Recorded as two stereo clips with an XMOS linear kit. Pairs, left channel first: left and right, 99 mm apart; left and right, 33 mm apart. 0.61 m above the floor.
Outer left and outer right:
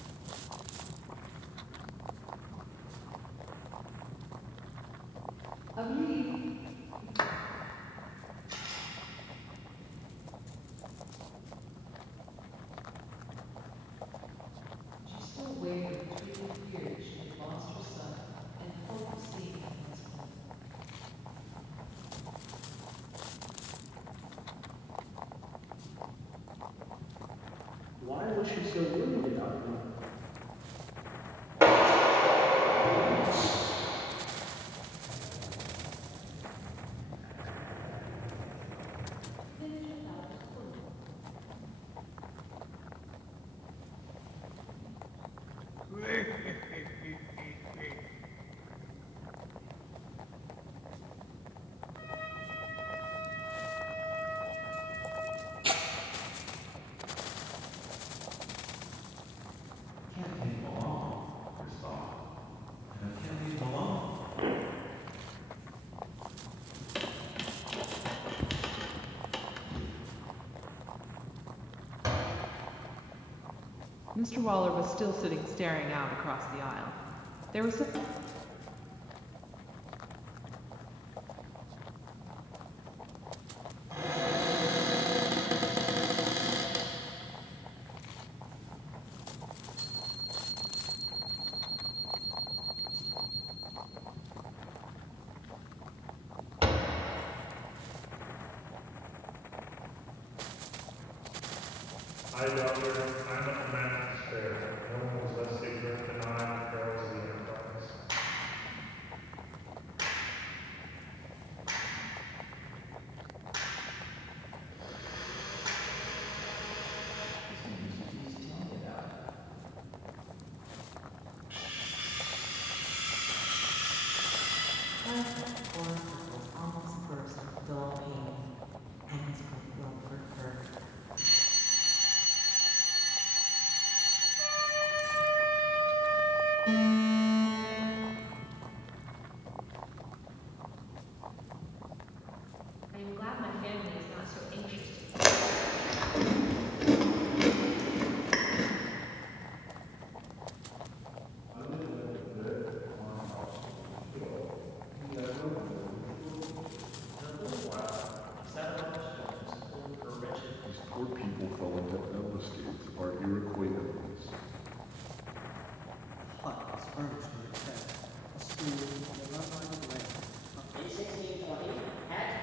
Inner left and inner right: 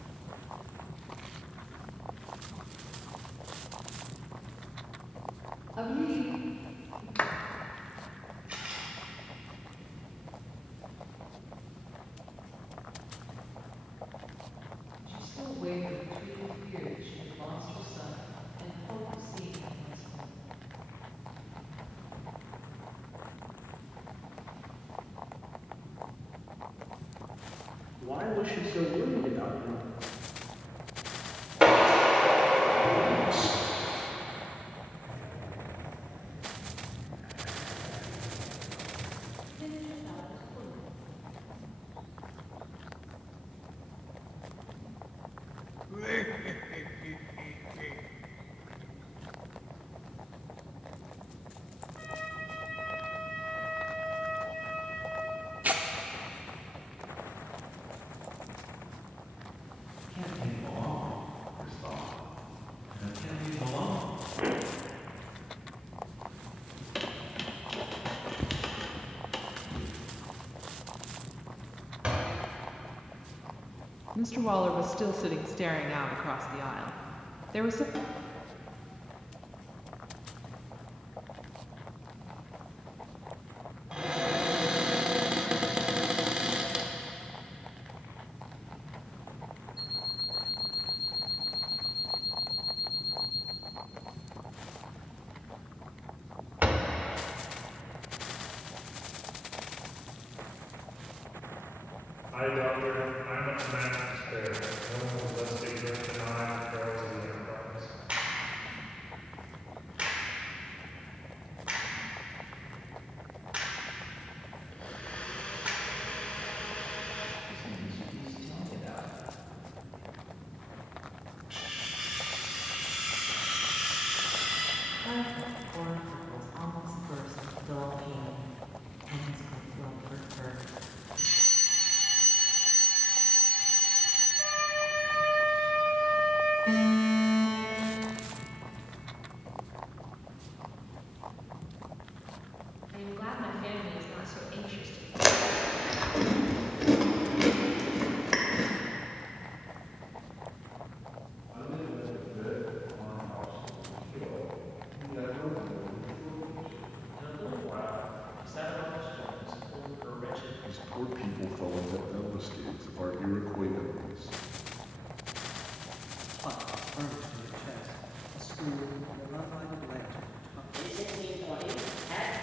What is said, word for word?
Why was she so worried about him? Can't take him along, Chris thought. And I can't leave him alone. Mister Waller was still sitting staring out across the aisle. There was some... Hi, Doctor. I'm at the Masters Fair. No one was less ignorant than I of the perils of the Enterprise. She keeps telling me about it. Her orifice almost burst with dull pain. Hemsworth felt her hurt. I am glad my family is not so anxious to protect us. I live with a good farmhouse on a hill. We have no ability to approach it. In a little while, he sat among the stones over her wretched... These poor people fell into ambuscades of our Iroquois enemies. Hot burned to her chest. A spool of the unlighted lantern. A sixteen twenty, hat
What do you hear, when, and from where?
5.8 s a woman speaking: 40° right (ahead or behind), 1.7 m
7.2 s a clap: 45° left (ahead or behind), 0.5 m
8.5 s a camera shutter: 50° right (ahead or behind), 1.9 m
15.1 s a woman speaking: 75° right (ahead or behind), 3.5 m
21.9 s chewing: 65° left (ahead or behind), 1.2 m
28.0 s a woman speaking: 55° right (ahead or behind), 1.5 m
31.6 s a drill: 30° right (ahead or behind), 2 m
35.1 s breathing: 40° right (ahead or behind), 1.2 m
39.5 s a woman speaking: 65° left (ahead or behind), 3 m
45.9 s laughter: 15° left (ahead or behind), 0.5 m
52.0 s a flute: 35° left (ahead or behind), 4 m
55.6 s tearing paper: 65° right (ahead or behind), 0.6 m
60.0 s a man speaking: 35° left (ahead or behind), 3 m
64.4 s a pop: 55° right (ahead or behind), 0.6 m
66.8 s a squeak: centre (ahead or behind), 0.6 m
69.7 s a thud: centre (ahead or behind), 2.5 m
72.0 s a door slam: 40° right (ahead or behind), 1.4 m
74.2 s a woman speaking: 10° right (ahead or behind), 0.6 m
78.0 s a snare drum: centre (ahead or behind), 1.1 m
83.9 s a cupboard door: 30° right (ahead or behind), 0.8 m
89.8 s an alarm clock: 20° right (ahead or behind), 1.1 m
96.6 s a door slam: 75° right (ahead or behind), 1.0 m
102.3 s a man speaking: 25° right (ahead or behind), 2 m
108.1 s a crack: 45° right (ahead or behind), 1.5 m
114.7 s a blender: 45° left (ahead or behind), 1.0 m
117.5 s a man speaking: 55° left (ahead or behind), 4 m
121.5 s cutlery clinking: 20° right (ahead or behind), 2 m
124.8 s a woman speaking: 35° right (ahead or behind), 1.8 m
131.2 s a fire alarm: 25° left (ahead or behind), 1.9 m
134.4 s a flute: 45° left (ahead or behind), 1.3 m
136.7 s an alarm: 60° left (ahead or behind), 3.5 m
142.9 s a woman speaking: 10° left (ahead or behind), 2.5 m
145.2 s chewing: 5° right (ahead or behind), 1.2 m
151.5 s a man speaking: 70° right (ahead or behind), 4 m
157.2 s a man speaking: centre (ahead or behind), 4 m
160.7 s a man speaking: 15° right (ahead or behind), 1.1 m
166.2 s a man speaking: 30° left (ahead or behind), 1.2 m
170.7 s a man speaking: 40° left (ahead or behind), 1.5 m